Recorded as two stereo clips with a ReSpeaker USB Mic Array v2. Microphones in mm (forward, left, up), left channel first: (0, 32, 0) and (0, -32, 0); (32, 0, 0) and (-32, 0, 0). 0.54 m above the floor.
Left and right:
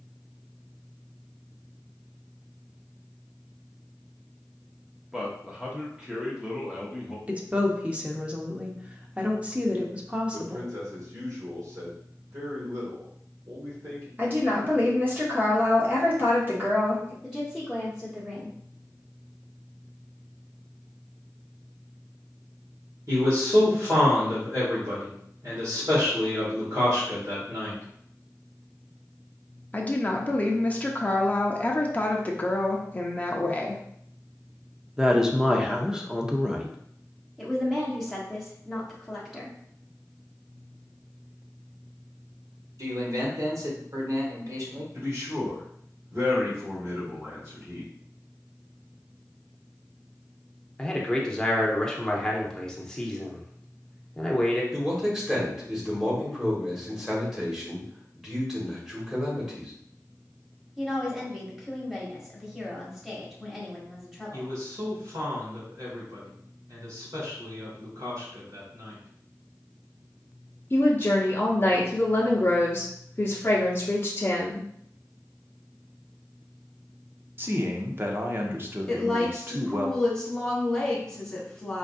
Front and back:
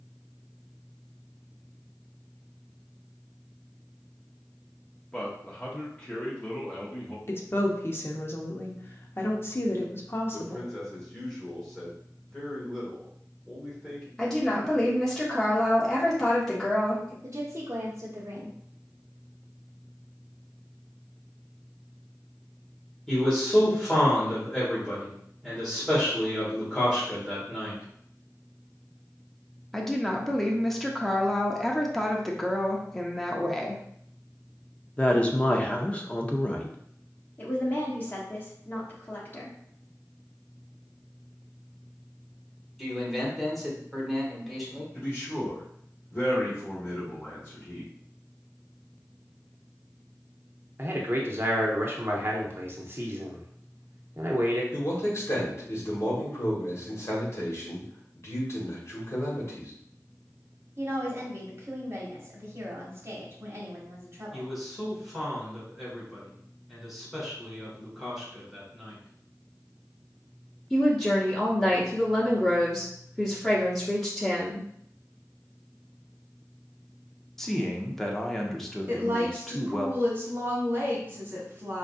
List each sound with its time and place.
5.1 s a man speaking: 35° right, 0.9 m
7.3 s a woman speaking: 30° right, 0.8 m
10.3 s a man speaking: 75° right, 2 m
14.2 s a woman speaking: 75° right, 1.4 m
17.2 s a woman speaking: 175° right, 1.0 m
23.1 s a man speaking: 80° right, 1.6 m
29.7 s a woman speaking: 75° left, 0.6 m
35.0 s a woman speaking: 30° right, 0.6 m
37.4 s a woman speaking: 5° right, 1.0 m
42.8 s a man speaking: 90° right, 1.5 m
44.9 s a man speaking: 45° right, 2.0 m
50.8 s a man speaking: 160° left, 0.9 m
54.7 s a man speaking: 15° right, 1.6 m
60.8 s a woman speaking: 175° right, 1.4 m
64.3 s a man speaking: 95° right, 2.0 m
70.7 s a woman speaking: 80° left, 0.9 m
77.4 s a man speaking: 80° right, 0.7 m
78.9 s a woman speaking: 165° left, 1.4 m